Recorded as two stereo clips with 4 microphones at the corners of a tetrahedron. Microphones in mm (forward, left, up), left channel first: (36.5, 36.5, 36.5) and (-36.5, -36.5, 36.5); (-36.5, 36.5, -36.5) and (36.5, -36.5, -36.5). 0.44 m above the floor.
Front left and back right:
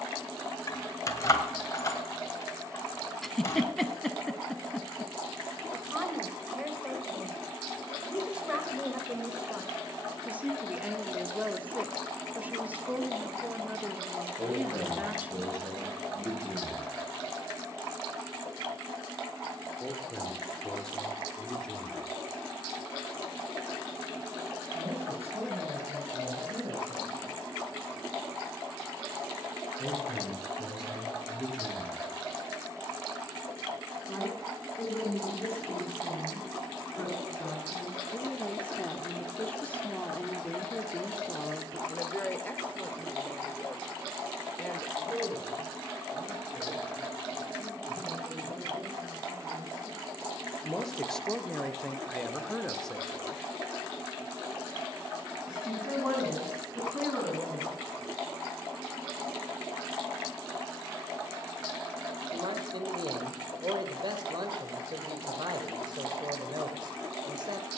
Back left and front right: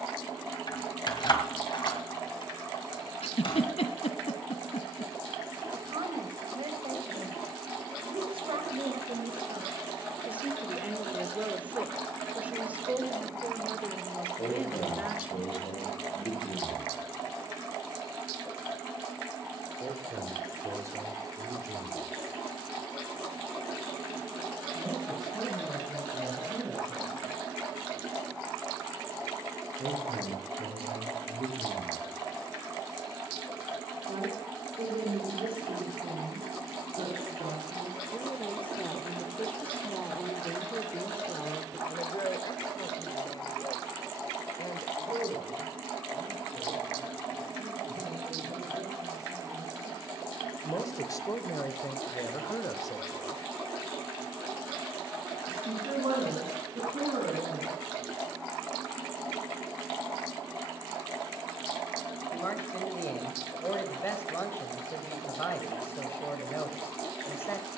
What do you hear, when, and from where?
0.7 s keys jangling: 95° left, 1.5 m; by 3.6 s 105° left, 3 m
3.2 s a giggle: 130° left, 0.8 m
5.7 s a woman speaking: 55° right, 1.7 m
10.2 s a woman speaking: 90° right, 1.0 m
14.4 s a man speaking: 165° left, 9.5 m
19.8 s a man speaking: 30° right, 1.6 m
24.7 s a man speaking: 135° right, 3 m
29.8 s a man speaking: 50° right, 5 m
34.1 s a woman speaking: 25° right, 5 m
38.1 s a woman speaking: 95° left, 0.7 m
41.9 s a woman speaking: 115° left, 1.1 m
45.0 s a man speaking: 75° right, 6.5 m
50.6 s a man speaking: 125° left, 0.9 m
55.5 s a woman speaking: 55° right, 4.5 m
62.3 s a man speaking: 165° right, 1.8 m